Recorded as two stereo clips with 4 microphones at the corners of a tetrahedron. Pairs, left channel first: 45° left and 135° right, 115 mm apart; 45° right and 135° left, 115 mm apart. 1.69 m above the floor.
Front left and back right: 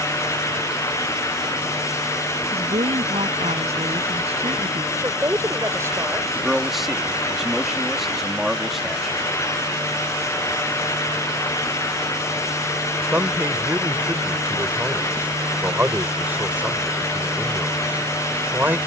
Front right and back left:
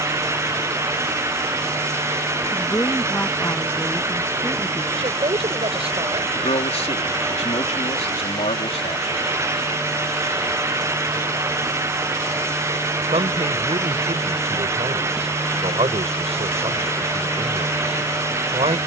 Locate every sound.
2.5 s a woman speaking: 115° right
4.9 s a woman speaking: 160° left
6.3 s a man speaking: 45° right
13.1 s a man speaking: 150° left